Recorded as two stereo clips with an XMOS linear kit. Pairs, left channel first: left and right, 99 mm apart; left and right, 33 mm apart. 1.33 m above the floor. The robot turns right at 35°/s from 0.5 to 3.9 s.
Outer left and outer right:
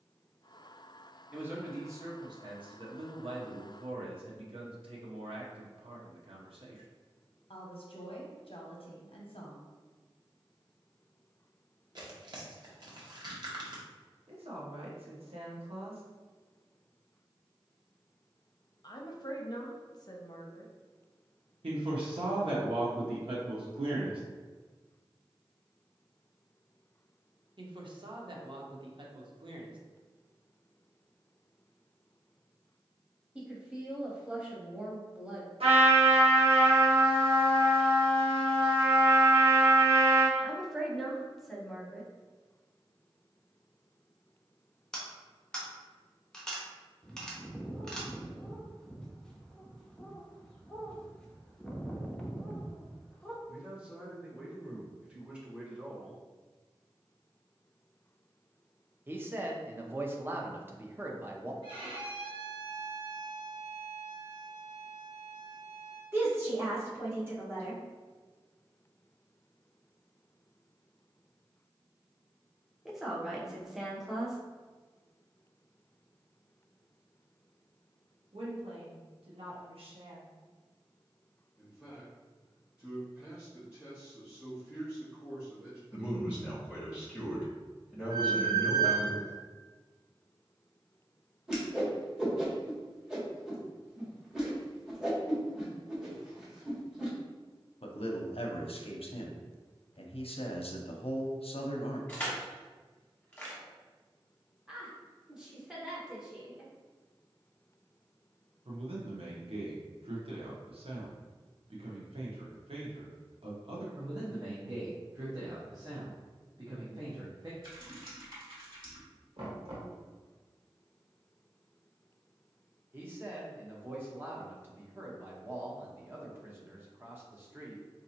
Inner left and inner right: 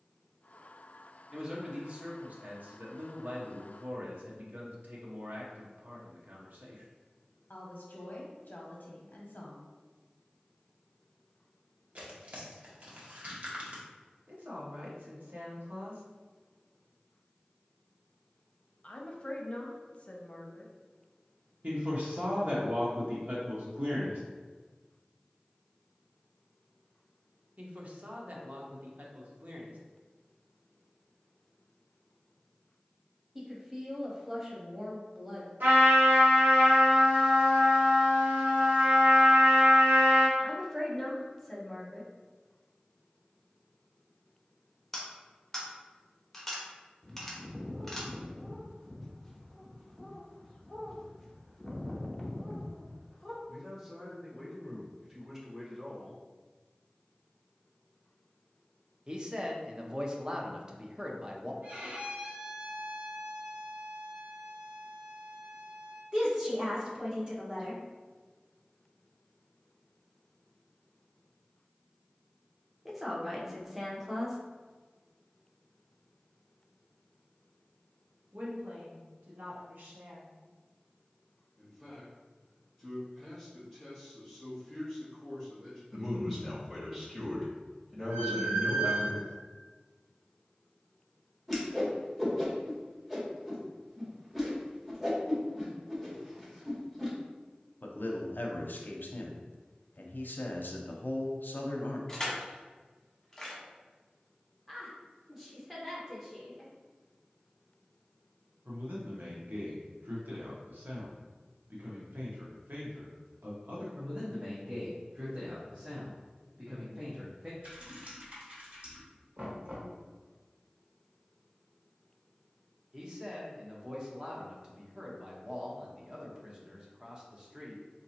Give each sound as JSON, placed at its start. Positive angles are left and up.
{"t": 1.3, "sound": "a man speaking", "azimuth_deg": -165, "distance_m": 0.7}
{"t": 7.5, "sound": "a woman speaking", "side_deg": 65, "distance_m": 0.7}
{"t": 11.9, "sound": "tearing paper", "side_deg": -50, "distance_m": 0.8}
{"t": 14.3, "sound": "a woman speaking", "side_deg": -90, "distance_m": 1.1}
{"t": 18.8, "sound": "a woman speaking", "side_deg": 45, "distance_m": 0.6}
{"t": 21.6, "sound": "a man speaking", "side_deg": -65, "distance_m": 0.8}
{"t": 27.6, "sound": "a man speaking", "side_deg": -55, "distance_m": 0.7}
{"t": 33.4, "sound": "a woman speaking", "side_deg": -10, "distance_m": 0.7}
{"t": 35.6, "sound": "a trumpet", "side_deg": -80, "distance_m": 1.0}
{"t": 40.4, "sound": "a woman speaking", "side_deg": 0, "distance_m": 0.8}
{"t": 44.9, "sound": "cutlery clinking", "side_deg": 5, "distance_m": 0.8}
{"t": 47.0, "sound": "a bird", "side_deg": 5, "distance_m": 0.6}
{"t": 53.5, "sound": "a man speaking", "side_deg": -10, "distance_m": 1.0}
{"t": 59.1, "sound": "a man speaking", "side_deg": -20, "distance_m": 0.5}
{"t": 61.6, "sound": "a violin", "side_deg": -60, "distance_m": 1.0}
{"t": 66.1, "sound": "a woman speaking", "side_deg": -25, "distance_m": 1.2}
{"t": 72.8, "sound": "a woman speaking", "side_deg": -5, "distance_m": 0.7}
{"t": 78.3, "sound": "a woman speaking", "side_deg": -75, "distance_m": 1.2}
{"t": 81.6, "sound": "a man speaking", "side_deg": -15, "distance_m": 1.6}
{"t": 85.9, "sound": "a man speaking", "side_deg": -10, "distance_m": 1.8}
{"t": 88.1, "sound": "a squeak", "side_deg": -40, "distance_m": 0.7}
{"t": 91.5, "sound": "a whoosh", "side_deg": -5, "distance_m": 1.1}
{"t": 97.8, "sound": "a man speaking", "side_deg": 80, "distance_m": 0.6}
{"t": 102.1, "sound": "crushing", "side_deg": 10, "distance_m": 1.2}
{"t": 104.7, "sound": "a woman speaking", "side_deg": -5, "distance_m": 0.9}
{"t": 108.7, "sound": "a man speaking", "side_deg": -75, "distance_m": 0.9}
{"t": 114.0, "sound": "a man speaking", "side_deg": -40, "distance_m": 0.8}
{"t": 117.6, "sound": "typing on a keyboard", "side_deg": -60, "distance_m": 1.5}
{"t": 119.4, "sound": "knocking", "side_deg": -75, "distance_m": 1.5}
{"t": 122.9, "sound": "a man speaking", "side_deg": -20, "distance_m": 0.9}